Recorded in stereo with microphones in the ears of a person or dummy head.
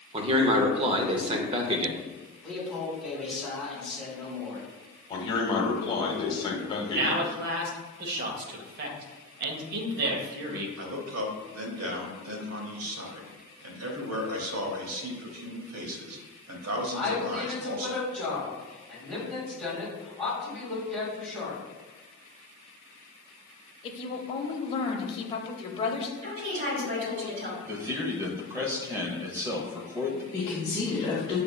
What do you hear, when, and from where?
0.1 s a man speaking: 30° right (ahead or behind), 0.6 m
2.4 s a man speaking: centre (ahead or behind), 2 m
5.1 s a man speaking: 25° left (ahead or behind), 1.1 m
6.9 s a man speaking: 55° right (ahead or behind), 0.8 m
10.8 s a man speaking: 85° right, 0.9 m
16.9 s a woman speaking: centre (ahead or behind), 1.9 m
23.8 s a woman speaking: 30° left (ahead or behind), 0.8 m
26.2 s a woman speaking: 70° right (ahead or behind), 2 m
27.6 s a man speaking: 20° right (ahead or behind), 0.7 m
30.3 s a woman speaking: 20° left (ahead or behind), 0.9 m